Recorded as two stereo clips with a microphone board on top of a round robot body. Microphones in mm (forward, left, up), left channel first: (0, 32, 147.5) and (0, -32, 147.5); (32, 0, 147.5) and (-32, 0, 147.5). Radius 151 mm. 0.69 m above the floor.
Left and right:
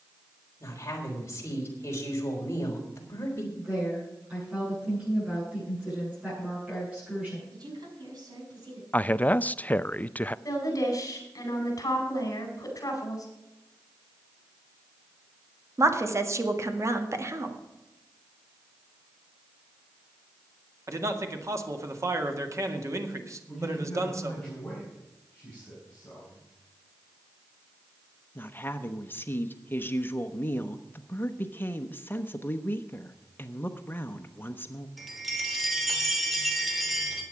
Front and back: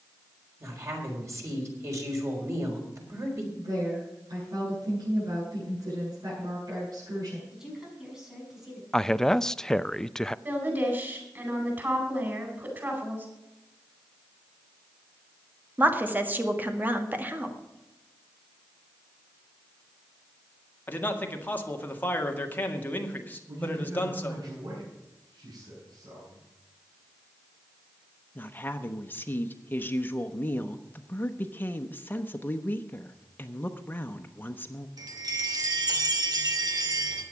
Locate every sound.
0.6 s a woman speaking: 140° left, 4 m
3.6 s a woman speaking: 165° right, 8 m
7.5 s a woman speaking: 100° right, 6.5 m
8.9 s a man speaking: 70° left, 0.6 m
10.4 s a woman speaking: 120° left, 4.5 m
15.8 s a woman speaking: 125° right, 1.9 m
20.9 s a man speaking: 60° right, 2 m
23.5 s a man speaking: 165° left, 6.5 m
28.4 s a woman speaking: 45° left, 1.0 m
35.0 s a chime: straight behind, 2.5 m